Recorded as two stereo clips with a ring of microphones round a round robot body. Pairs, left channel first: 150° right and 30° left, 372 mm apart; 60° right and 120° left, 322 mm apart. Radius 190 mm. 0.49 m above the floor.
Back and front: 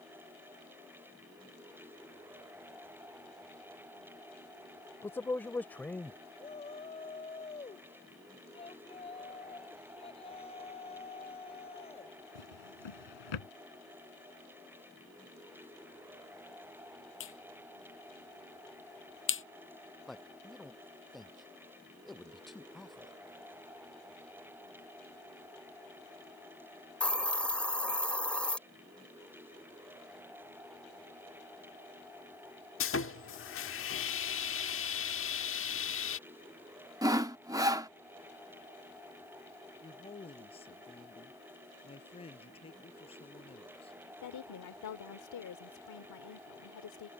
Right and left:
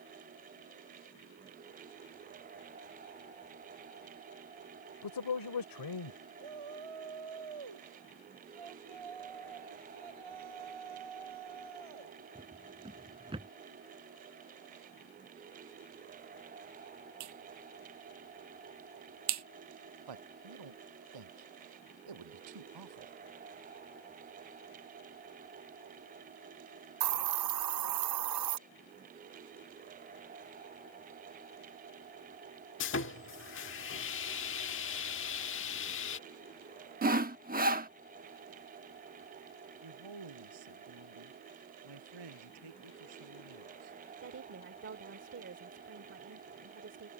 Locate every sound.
5.0 s a man speaking: 65° right
6.4 s a shout: 135° left
12.3 s a drawer: 160° right
17.2 s a clap: 150° left
20.1 s a man speaking: 120° left
27.0 s a hiss: 125° left
32.8 s sawing: 105° right
37.0 s sawing: 100° left
39.8 s a woman speaking: 135° left
44.2 s a woman speaking: 175° left